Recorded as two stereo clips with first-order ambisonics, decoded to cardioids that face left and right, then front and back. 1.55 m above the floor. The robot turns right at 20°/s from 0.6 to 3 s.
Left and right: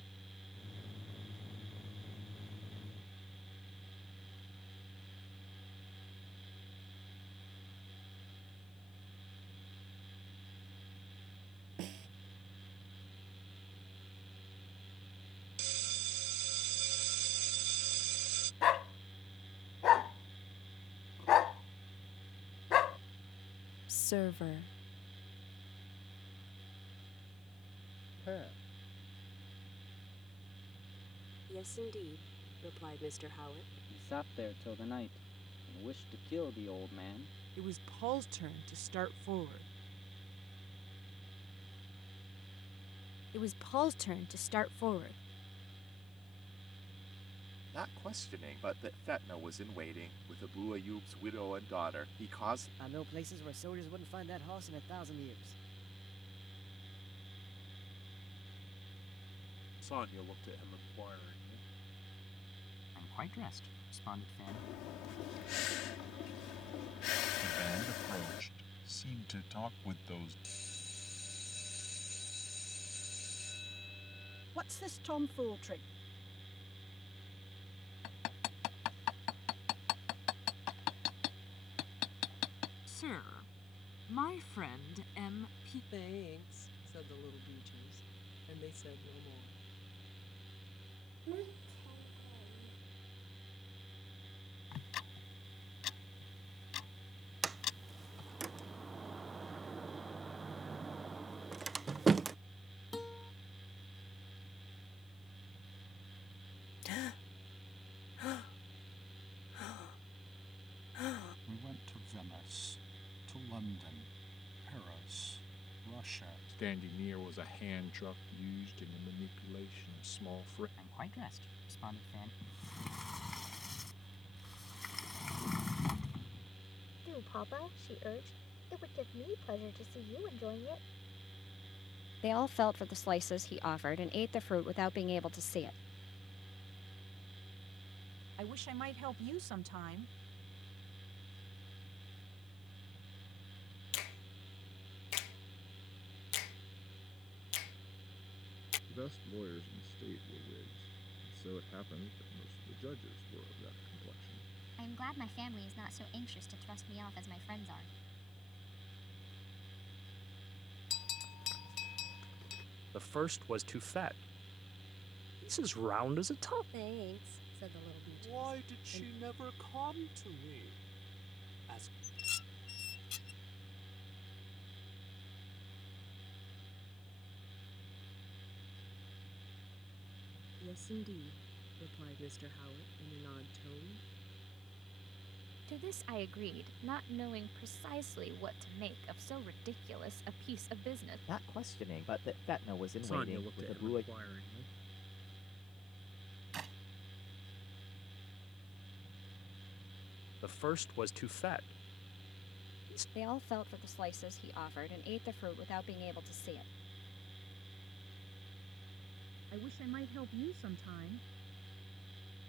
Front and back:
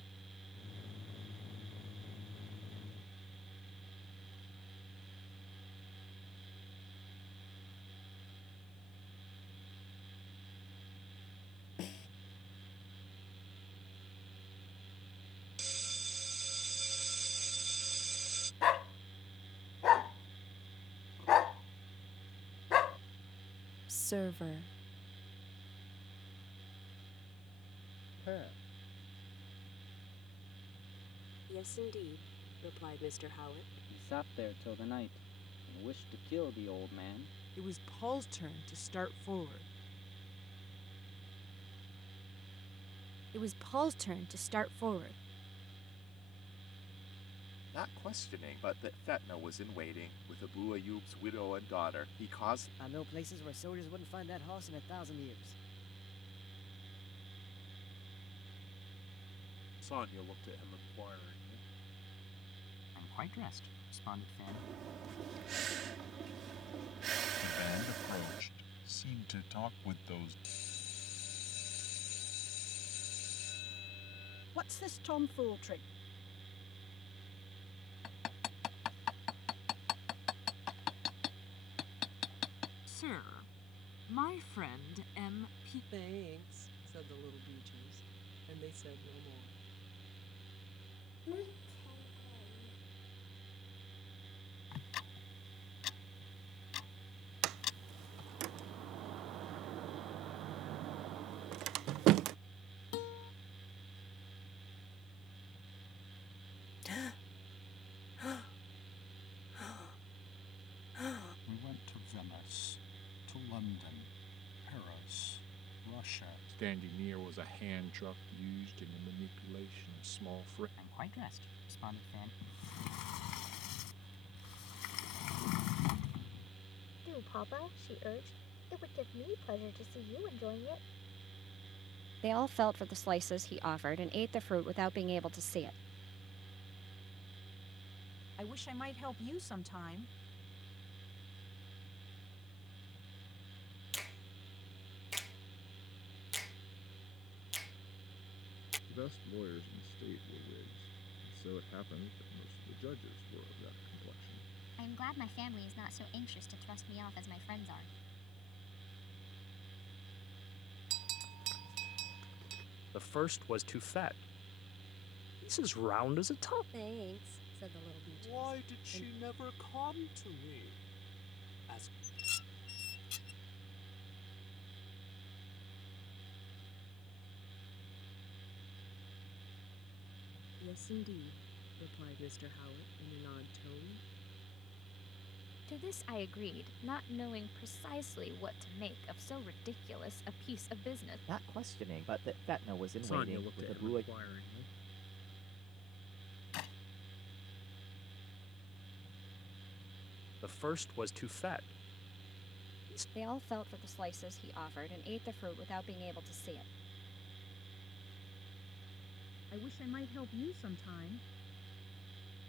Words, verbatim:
Server. Her. Yes, indeed, replied Mister Howard. He sat there till the night and wished to kill the old man. It was Paul's turn to start forward. It was Paul's turn to start forward. Not questioning, but that Fetnah was in waiting with Abu Ayyub's widow and daughter, he caused... I know places where soldiers wouldn't find that horse in a thousand years. Sonya looked at him inquiringly. I'm quite dressed, responded Fanny. The band approached, seemed to talk with those... What's this tomfoolery? Sir, my friend M P Thanks, said the little beaches, and they said no more. We went to Venice, to London, Paris, Russia. Standing near was a hand truck used in the manipulation of small freight. I'm quite dressed, responded Fan. Do, Papa, she urged. It would give me pleasure to see you enjoying it. They all felt for the slices he offered and ate the fruit without being able to see it. I wish I might help you sometime. The best lawyers in the state were Whigs, and so it happened that most of the judges were of that complexion. I am glad my family is not so anxious to thrust me off as my friends are. The first was Tufet. He's as round as a top. Thanks, said the little beaches. Why did she and never come to me? As Yes, indeed, replied Mister Howard in an odd tone. To this I agreed, not knowing precisely what to make of so ridiculous a piece of business. Not questioning, but that Fetnah was in Sonya waiting with a blue inquiringly. The first was Tufet. They all felt for the slices he offered and ate the fruit without being able to see it. I wish I might help you sometime.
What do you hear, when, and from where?
11.8 s a snare drum: 50° right
15.6 s a bell: 105° right
18.6 s a dog barking: 45° left
23.9 s a woman speaking: 95° left
28.2 s a man speaking: 20° left
31.5 s a woman speaking: straight ahead
33.9 s a man speaking: 20° left
37.6 s a woman speaking: 75° right
43.3 s a woman speaking: 115° left
47.7 s a man speaking: 20° right
52.8 s a man speaking: 45° right
59.8 s a man speaking: 45° left
63.0 s a man speaking: 30° left
64.5 s breathing: 125° left
67.4 s a man speaking: 10° left
70.4 s a bell: 5° left
74.5 s a woman speaking: straight ahead
78.0 s hammering: 55° left
82.9 s a woman speaking: 30° left
85.9 s a woman speaking: 140° left
91.3 s a child speaking: 55° right
94.7 s ticking: 45° left
97.4 s a sliding door: 160° right
102.9 s a guitar: 5° left
106.8 s a gasp: 65° left
111.5 s a man speaking: 10° right
116.5 s a man speaking: 145° left
120.8 s a man speaking: 20° left
122.4 s a sliding door: 10° left
127.0 s a woman speaking: 30° left
132.2 s a woman speaking: 135° left
138.4 s a woman speaking: 85° right
143.9 s a finger snap: 85° left
148.9 s a man speaking: straight ahead
154.8 s a woman speaking: 5° right
160.9 s a bell: 140° left
162.9 s a man speaking: 25° right
166.7 s a woman speaking: 105° right
168.1 s a man speaking: 40° right
172.0 s dishes clattering: 40° left
180.6 s a woman speaking: 5° right
185.7 s a woman speaking: 60° right
191.3 s a man speaking: 135° left
193.0 s a man speaking: 10° right
196.5 s a clap: 30° right
200.4 s a man speaking: 80° left
203.2 s a woman speaking: 80° left
209.5 s a woman speaking: 60° right